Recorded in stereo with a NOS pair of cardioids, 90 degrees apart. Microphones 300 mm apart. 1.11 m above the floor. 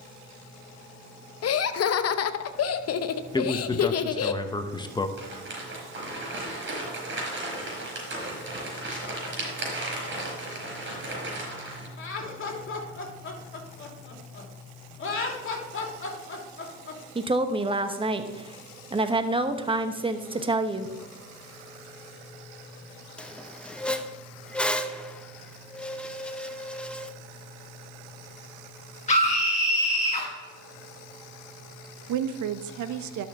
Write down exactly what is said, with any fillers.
It was the Duchess, however, who spoke. He told me last night, and I've had no time since to tell you. Winfred's heavy step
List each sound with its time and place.
1.4 s laughter: 50° left, 0.8 m
3.3 s a man speaking: 15° left, 1.0 m
5.2 s a rattle: 40° right, 5 m
12.0 s laughter: 40° left, 3 m
17.1 s a woman speaking: 15° right, 1.0 m
23.2 s a squeak: 5° left, 0.6 m
29.1 s a scream: 20° left, 1.2 m
32.1 s a woman speaking: 70° right, 0.7 m